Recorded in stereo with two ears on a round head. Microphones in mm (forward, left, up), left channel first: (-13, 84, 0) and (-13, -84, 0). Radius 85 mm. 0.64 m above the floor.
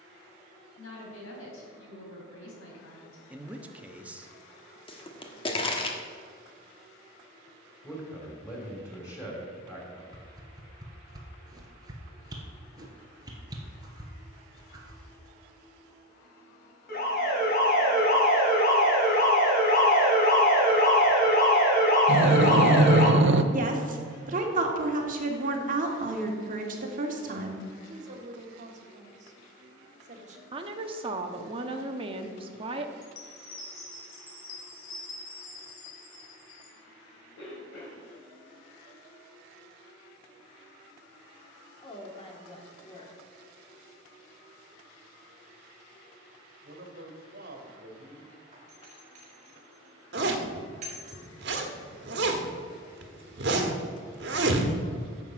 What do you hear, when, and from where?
0.8 s a woman speaking: 80° left, 3.5 m
3.3 s a man speaking: 5° right (ahead or behind), 0.9 m
4.9 s a pop: 30° left (ahead or behind), 1.4 m
7.8 s a man speaking: 15° left (ahead or behind), 3 m
10.1 s a whoosh: 20° right (ahead or behind), 1.8 m
16.9 s an alarm: 55° left (ahead or behind), 3.5 m
22.1 s breathing: 70° right (ahead or behind), 0.8 m
23.5 s a woman speaking: 45° right (ahead or behind), 1.9 m
27.9 s a woman speaking: 40° right (ahead or behind), 1.9 m
30.5 s a woman speaking: 30° right (ahead or behind), 0.9 m
33.0 s a chime: 75° left (ahead or behind), 2.5 m
37.4 s a cough: 80° left, 3 m
41.8 s a woman speaking: 30° left (ahead or behind), 1.8 m
46.6 s a man speaking: 55° right (ahead or behind), 2.5 m
48.5 s a doorbell: 40° right (ahead or behind), 5 m
50.1 s a zipper: 60° right (ahead or behind), 1.4 m